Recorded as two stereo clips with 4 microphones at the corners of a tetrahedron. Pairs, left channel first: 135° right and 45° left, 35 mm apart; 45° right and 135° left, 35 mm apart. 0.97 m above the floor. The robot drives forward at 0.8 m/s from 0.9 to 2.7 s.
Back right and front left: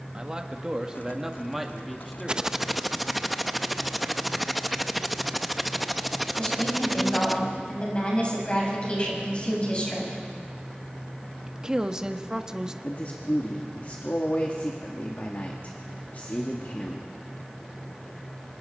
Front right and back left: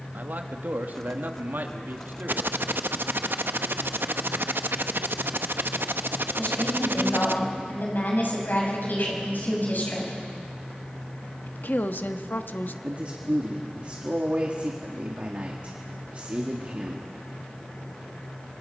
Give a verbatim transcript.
I locked the door so that nothing might be disturbed. The statement involved, and the madness of gratification consumed his strength. Kills and throttles. With this booty, he stole away secretly by night, deceiving him.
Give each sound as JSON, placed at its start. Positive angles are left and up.
{"t": 0.1, "sound": "a man speaking", "azimuth_deg": 115, "distance_m": 1.7}
{"t": 2.3, "sound": "typing on a keyboard", "azimuth_deg": 110, "distance_m": 0.6}
{"t": 6.4, "sound": "a woman speaking", "azimuth_deg": -70, "distance_m": 7.5}
{"t": 11.5, "sound": "a woman speaking", "azimuth_deg": -25, "distance_m": 1.2}
{"t": 12.8, "sound": "a man speaking", "azimuth_deg": -175, "distance_m": 1.8}